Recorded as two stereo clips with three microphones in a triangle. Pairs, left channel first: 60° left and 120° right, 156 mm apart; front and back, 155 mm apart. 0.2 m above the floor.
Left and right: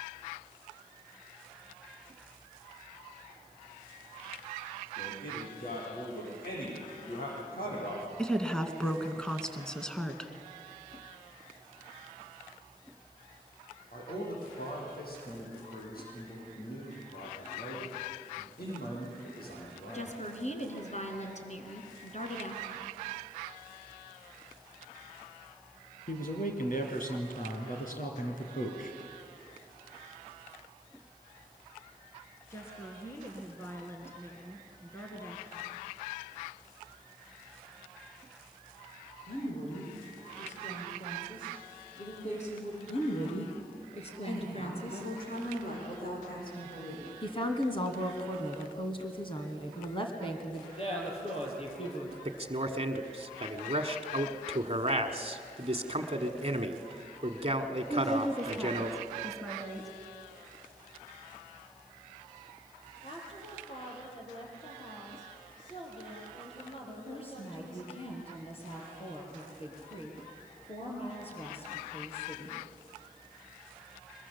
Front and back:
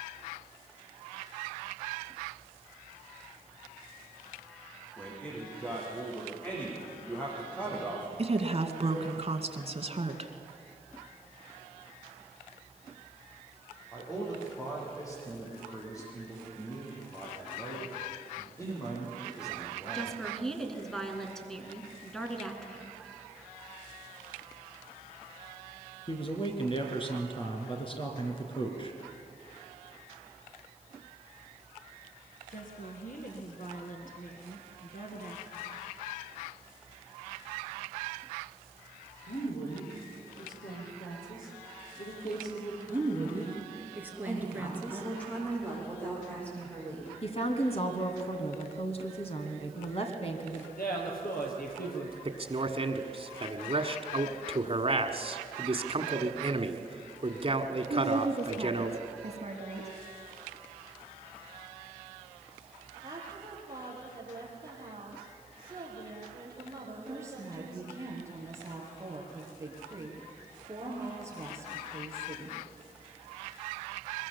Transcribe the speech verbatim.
When it got hold of anything, you have to cut it off. It had half broken Constance's heart. I owe the five estimated crews in the community by late England is my Jesper handed his violin to Mary and darted after him. He was awakened after some time by the stopping of the coach. Jesper handed his violin to Mary and darted after him. exclaimed Francis. The cases of really? exclaimed Francis. He found Gonzalo of Cordova closed with his own on the left bank of the... There on the floor is the equivalent. Six North Enders, having rushed out to harass the discomfited enemy, were gallantly cut off by General... Miss Marguerite. After her father had left the house, Sylvia and her mother... First night we camped on the south fork of Big Creek, four miles west of Bay City.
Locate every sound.
5.0 s a man speaking: 80° left, 8.5 m
8.2 s a woman speaking: 145° left, 1.8 m
13.9 s a man speaking: 70° left, 8.5 m
19.9 s a woman speaking: 85° left, 2.5 m
26.1 s a man speaking: 50° left, 3 m
32.5 s a woman speaking: 10° right, 2.5 m
39.3 s a woman speaking: 15° left, 7 m
42.9 s a woman speaking: 105° left, 3.5 m
44.2 s a woman speaking: 80° left, 9 m
47.2 s a woman speaking: 20° left, 2 m
50.8 s a man speaking: 10° left, 5.5 m
52.2 s a man speaking: 150° right, 1.4 m
57.9 s a woman speaking: 150° left, 2.5 m
63.0 s a woman speaking: 115° left, 6 m
66.9 s a woman speaking: 110° left, 4.5 m